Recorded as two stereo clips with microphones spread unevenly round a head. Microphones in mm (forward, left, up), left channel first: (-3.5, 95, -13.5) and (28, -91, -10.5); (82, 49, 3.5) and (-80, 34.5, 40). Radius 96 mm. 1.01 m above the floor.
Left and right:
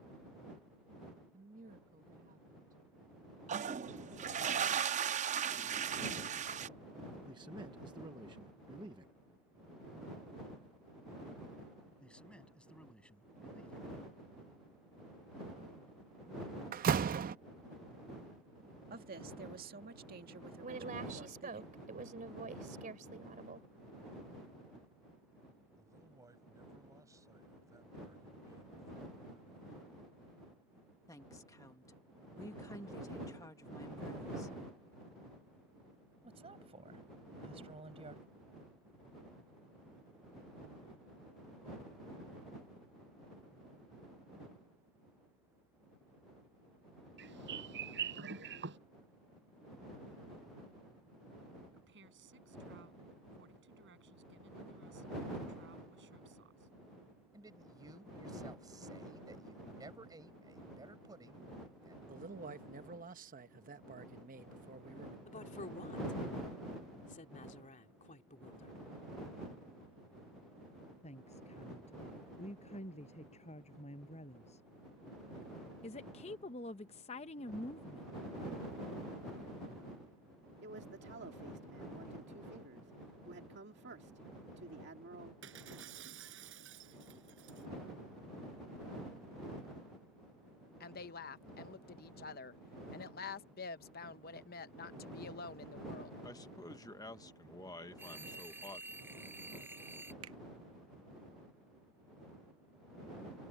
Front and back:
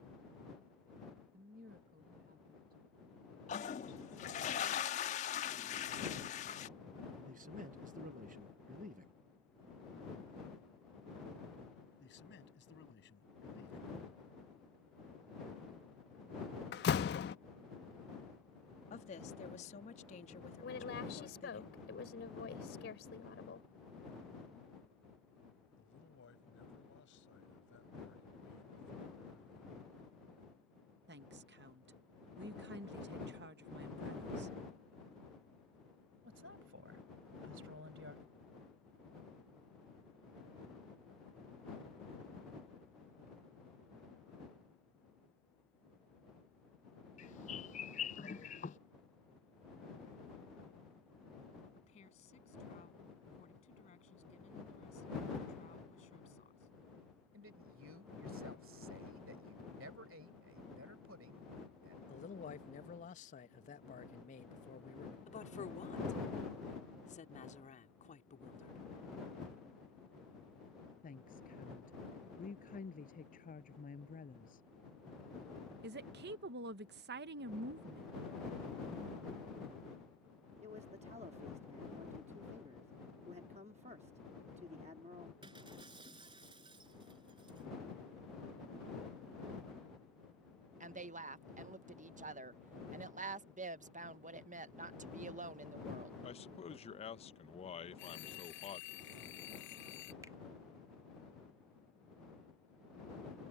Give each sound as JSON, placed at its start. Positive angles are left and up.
{"t": 1.3, "sound": "a woman speaking", "azimuth_deg": -130}
{"t": 3.5, "sound": "a toilet flushing", "azimuth_deg": -50}
{"t": 7.3, "sound": "a man speaking", "azimuth_deg": -140}
{"t": 12.0, "sound": "a man speaking", "azimuth_deg": 15}
{"t": 16.7, "sound": "a door slam", "azimuth_deg": -35}
{"t": 18.9, "sound": "a woman speaking", "azimuth_deg": -40}
{"t": 20.6, "sound": "a woman speaking", "azimuth_deg": -30}
{"t": 25.8, "sound": "a man speaking", "azimuth_deg": -5}
{"t": 31.1, "sound": "a woman speaking", "azimuth_deg": 170}
{"t": 36.2, "sound": "a woman speaking", "azimuth_deg": -145}
{"t": 47.2, "sound": "a bird", "azimuth_deg": -50}
{"t": 51.7, "sound": "a woman speaking", "azimuth_deg": -55}
{"t": 57.3, "sound": "a man speaking", "azimuth_deg": -150}
{"t": 62.1, "sound": "a man speaking", "azimuth_deg": -35}
{"t": 65.3, "sound": "a woman speaking", "azimuth_deg": 50}
{"t": 71.0, "sound": "a woman speaking", "azimuth_deg": 45}
{"t": 75.8, "sound": "a woman speaking", "azimuth_deg": 160}
{"t": 80.6, "sound": "a man speaking", "azimuth_deg": -115}
{"t": 85.4, "sound": "breaking glass", "azimuth_deg": -110}
{"t": 90.8, "sound": "a woman speaking", "azimuth_deg": 140}
{"t": 96.2, "sound": "a man speaking", "azimuth_deg": 30}
{"t": 98.0, "sound": "a phone ringing", "azimuth_deg": 0}
{"t": 100.2, "sound": "a finger snap", "azimuth_deg": -100}